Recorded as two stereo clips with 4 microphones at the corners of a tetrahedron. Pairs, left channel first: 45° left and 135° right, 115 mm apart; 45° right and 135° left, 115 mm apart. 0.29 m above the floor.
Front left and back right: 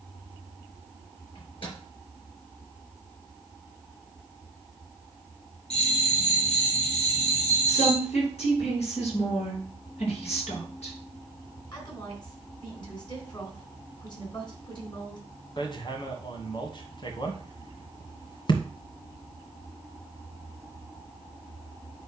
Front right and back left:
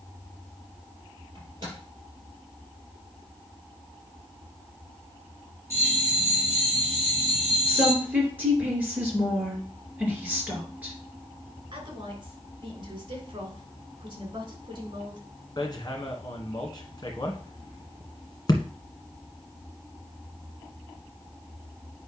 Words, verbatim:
Some fifty paces more, and he stopped. Add the whites, beaten to a stiff froth. Put in a buttered pudding mould. Sledgehammer on mulch. Take one.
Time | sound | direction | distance
1.4 | a microwave | 85° left | 4.5 m
5.7 | a bell | 70° left | 6 m
7.7 | a woman speaking | 60° left | 3.5 m
11.7 | a woman speaking | 95° left | 3 m
15.6 | hammering | 5° left | 1.4 m